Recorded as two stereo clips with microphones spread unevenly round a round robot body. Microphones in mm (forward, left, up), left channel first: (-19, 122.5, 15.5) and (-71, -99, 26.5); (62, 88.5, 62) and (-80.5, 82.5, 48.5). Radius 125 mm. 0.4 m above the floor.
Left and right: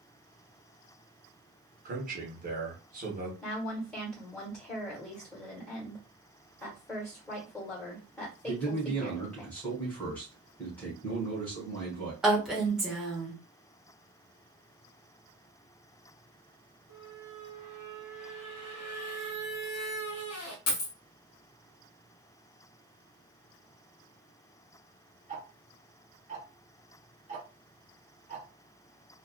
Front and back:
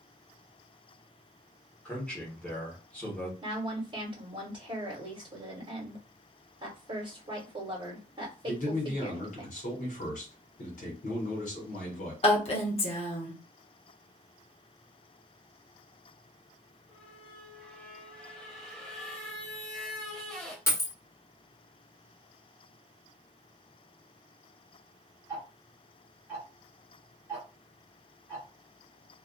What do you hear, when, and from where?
1.9 s a man speaking: 80° right, 1.0 m
3.4 s a woman speaking: 160° left, 1.3 m
8.4 s a man speaking: 5° right, 1.4 m
12.2 s a woman speaking: 15° right, 1.0 m
16.9 s a squeak: 85° left, 1.0 m
20.7 s a dropped coin: 75° left, 1.0 m
25.3 s ticking: 130° right, 1.0 m